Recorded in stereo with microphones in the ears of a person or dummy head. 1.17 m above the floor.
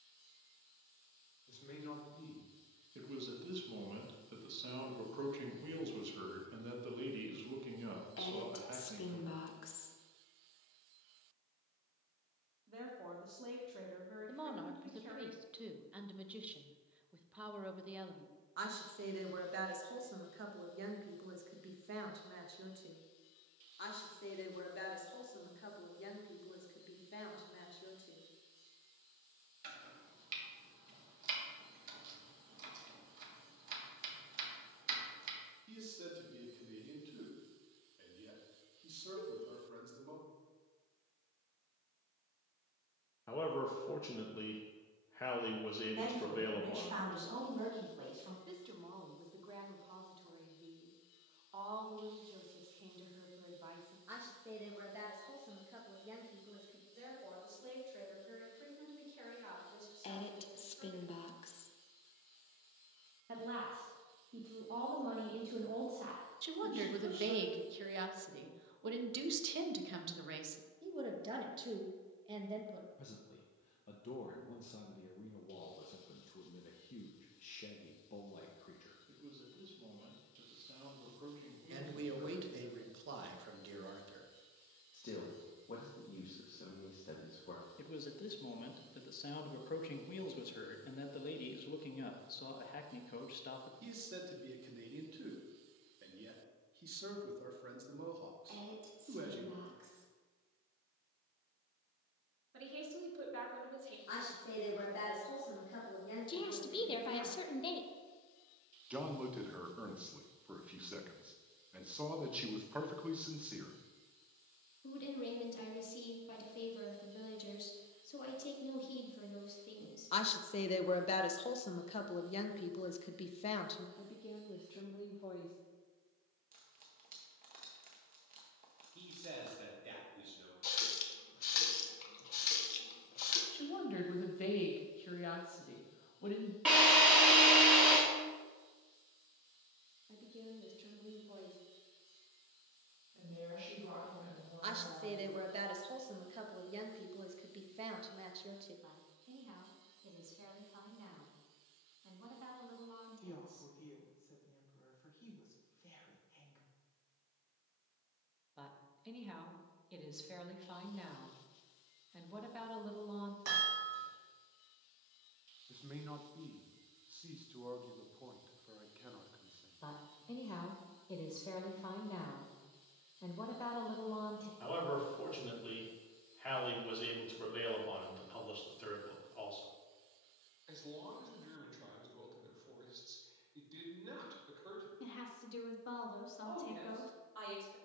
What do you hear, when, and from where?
1.5 s a man speaking: 45° left (ahead or behind), 2 m
3.0 s a man speaking: 70° right (ahead or behind), 1.2 m
8.2 s a woman speaking: 70° left (ahead or behind), 1.0 m
12.7 s a woman speaking: 30° right (ahead or behind), 1.0 m
14.3 s a woman speaking: 10° right (ahead or behind), 0.7 m
18.6 s a woman speaking: 55° right (ahead or behind), 1.0 m
23.8 s a woman speaking: 50° left (ahead or behind), 1.0 m
29.6 s chopping: 50° right (ahead or behind), 1.5 m
35.7 s a man speaking: 60° right (ahead or behind), 2.0 m
39.2 s a cowbell: 20° left (ahead or behind), 2.5 m
43.3 s a man speaking: 15° left (ahead or behind), 0.6 m
46.0 s a woman speaking: 35° right (ahead or behind), 2 m
48.5 s a woman speaking: 25° right (ahead or behind), 1.1 m
54.1 s a woman speaking: 15° right (ahead or behind), 1.2 m
56.9 s a woman speaking: 60° right (ahead or behind), 3 m
60.0 s a woman speaking: 30° left (ahead or behind), 0.6 m
63.3 s a woman speaking: 40° right (ahead or behind), 0.7 m
66.4 s a woman speaking: 70° right (ahead or behind), 0.9 m
70.8 s a woman speaking: 30° right (ahead or behind), 1.1 m
73.0 s a man speaking: 40° left (ahead or behind), 0.6 m
79.1 s a man speaking: 40° right (ahead or behind), 1.4 m
81.7 s a man speaking: 75° right (ahead or behind), 1.1 m
84.9 s a man speaking: 45° left (ahead or behind), 0.9 m
87.8 s a man speaking: 40° left (ahead or behind), 0.7 m
93.8 s a man speaking: 45° right (ahead or behind), 0.9 m
98.5 s a woman speaking: 65° right (ahead or behind), 2.5 m
102.5 s a woman speaking: 70° right (ahead or behind), 1.5 m
104.1 s a woman speaking: 70° left (ahead or behind), 1.9 m
106.3 s a woman speaking: 25° left (ahead or behind), 0.6 m
108.9 s a man speaking: 5° right (ahead or behind), 0.7 m
114.8 s a woman speaking: 55° left (ahead or behind), 1.7 m
120.1 s a woman speaking: 35° left (ahead or behind), 0.5 m
124.0 s a woman speaking: 30° left (ahead or behind), 0.7 m
126.5 s frying: 35° right (ahead or behind), 0.7 m
128.9 s a man speaking: 40° right (ahead or behind), 3 m
130.6 s a running tap: 50° left (ahead or behind), 0.9 m
133.5 s a woman speaking: 45° left (ahead or behind), 1.0 m
136.7 s a drill: 5° right (ahead or behind), 0.9 m
140.1 s a woman speaking: 35° right (ahead or behind), 1.5 m
143.1 s a woman speaking: 80° right, 2.5 m
144.6 s a woman speaking: 35° right (ahead or behind), 0.9 m
148.8 s a woman speaking: 80° right, 1.7 m
153.2 s a woman speaking: 15° left (ahead or behind), 3 m
158.6 s a woman speaking: 5° right (ahead or behind), 1.2 m
163.4 s a chime: 60° right (ahead or behind), 2.5 m
165.7 s a man speaking: 5° right (ahead or behind), 0.6 m
169.8 s a woman speaking: 20° left (ahead or behind), 0.9 m
174.6 s a man speaking: 10° left (ahead or behind), 2.5 m
180.7 s a man speaking: 25° right (ahead or behind), 2.5 m
185.0 s a woman speaking: 65° left (ahead or behind), 1.4 m
186.4 s a woman speaking: 80° right, 3 m